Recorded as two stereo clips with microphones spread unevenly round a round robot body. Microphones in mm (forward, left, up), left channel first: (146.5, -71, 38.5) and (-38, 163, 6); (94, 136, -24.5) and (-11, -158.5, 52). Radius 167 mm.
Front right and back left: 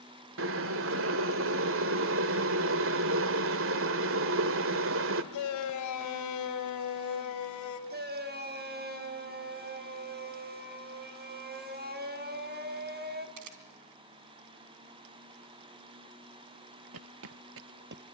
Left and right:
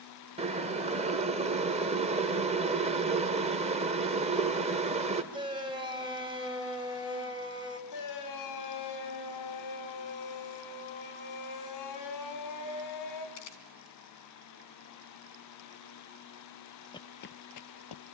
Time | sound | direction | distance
0.4 | boiling | 175° left | 1.0 m
5.3 | a shout | 30° right | 3.5 m
7.9 | a shout | 75° left | 4.5 m
13.4 | a camera shutter | 115° left | 2.5 m
16.9 | footsteps | 155° left | 0.7 m